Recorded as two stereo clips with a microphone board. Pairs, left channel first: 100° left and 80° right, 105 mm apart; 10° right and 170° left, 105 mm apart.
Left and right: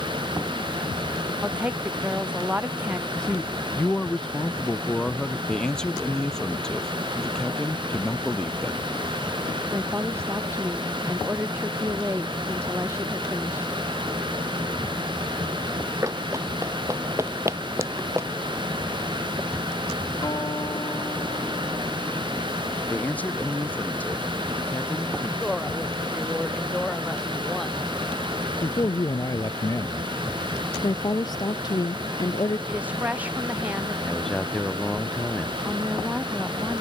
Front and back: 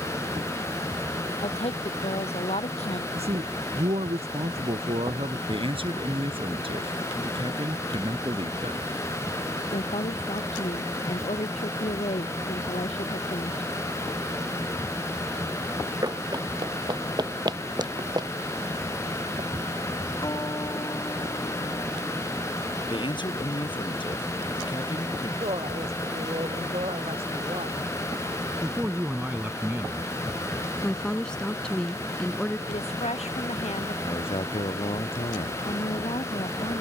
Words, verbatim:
I'll take the girls a lot of candy. See, you are responsible for our having... They answered in the affirmative. The captain could not believe them. My father stopped me and ordered Turkey away until I should have finished. They answered in the affirmative. The captain could... Dora was the Lord and Dora lesson one. Before you and I left Manor, my father stopped me and ordered... It is fresh from the hand of... I was out there a long time. On your arrival at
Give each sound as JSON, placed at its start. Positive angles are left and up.
{"t": 1.4, "sound": "a woman speaking", "azimuth_deg": -5}
{"t": 3.1, "sound": "a man speaking", "azimuth_deg": -175}
{"t": 5.5, "sound": "a man speaking", "azimuth_deg": -175}
{"t": 9.7, "sound": "a woman speaking", "azimuth_deg": -10}
{"t": 16.0, "sound": "running footsteps", "azimuth_deg": -140}
{"t": 20.2, "sound": "a guitar", "azimuth_deg": 45}
{"t": 22.9, "sound": "a man speaking", "azimuth_deg": 25}
{"t": 25.4, "sound": "a woman speaking", "azimuth_deg": -170}
{"t": 28.6, "sound": "a man speaking", "azimuth_deg": 105}
{"t": 30.8, "sound": "a woman speaking", "azimuth_deg": 70}
{"t": 32.7, "sound": "a woman speaking", "azimuth_deg": -5}
{"t": 34.1, "sound": "a man speaking", "azimuth_deg": 15}
{"t": 35.6, "sound": "a woman speaking", "azimuth_deg": 5}